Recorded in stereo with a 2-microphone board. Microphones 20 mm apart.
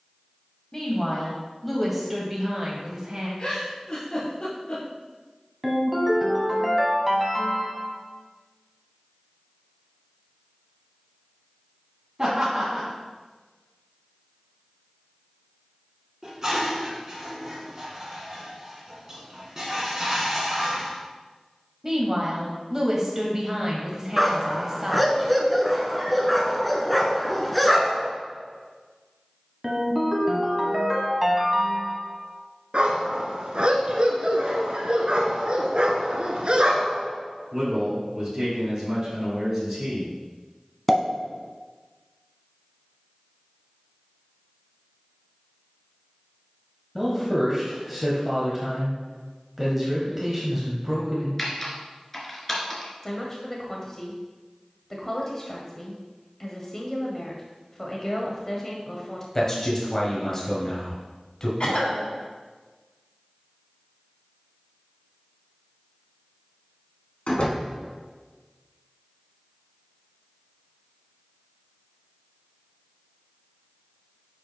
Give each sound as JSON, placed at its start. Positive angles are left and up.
{"t": 0.7, "sound": "a woman speaking", "side_deg": 25, "distance_m": 1.9}
{"t": 3.4, "sound": "a giggle", "side_deg": 55, "distance_m": 3.0}
{"t": 5.6, "sound": "a ringtone", "side_deg": -5, "distance_m": 1.3}
{"t": 12.2, "sound": "laughter", "side_deg": -45, "distance_m": 1.8}
{"t": 16.2, "sound": "dishes clattering", "side_deg": -30, "distance_m": 2.0}
{"t": 21.8, "sound": "a woman speaking", "side_deg": -20, "distance_m": 1.2}
{"t": 24.2, "sound": "a dog barking", "side_deg": 0, "distance_m": 0.9}
{"t": 29.6, "sound": "a ringtone", "side_deg": -15, "distance_m": 1.2}
{"t": 32.7, "sound": "a dog barking", "side_deg": -55, "distance_m": 1.0}
{"t": 37.5, "sound": "a man speaking", "side_deg": -35, "distance_m": 3.0}
{"t": 40.9, "sound": "a pop", "side_deg": 5, "distance_m": 1.0}
{"t": 47.0, "sound": "a man speaking", "side_deg": -5, "distance_m": 1.3}
{"t": 51.4, "sound": "typing on a keyboard", "side_deg": 15, "distance_m": 1.4}
{"t": 53.0, "sound": "a woman speaking", "side_deg": 20, "distance_m": 1.0}
{"t": 59.4, "sound": "a man speaking", "side_deg": 25, "distance_m": 1.1}
{"t": 61.6, "sound": "a cough", "side_deg": 55, "distance_m": 2.5}
{"t": 67.3, "sound": "a door slam", "side_deg": 65, "distance_m": 1.9}